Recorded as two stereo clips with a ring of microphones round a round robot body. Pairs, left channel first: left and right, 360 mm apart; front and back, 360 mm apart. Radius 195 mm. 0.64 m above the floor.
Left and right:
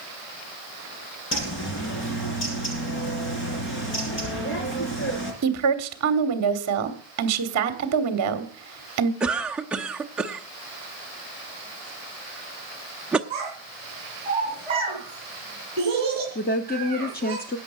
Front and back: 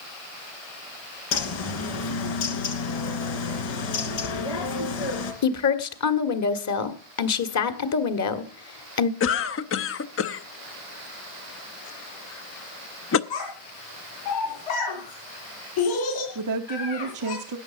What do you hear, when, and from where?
1.3 s a bird: 25° left, 2 m
5.4 s a woman speaking: 40° right, 1.6 m
9.2 s a cough: 5° right, 0.7 m
13.3 s a child speaking: 15° right, 4 m
16.4 s a woman speaking: 155° left, 0.9 m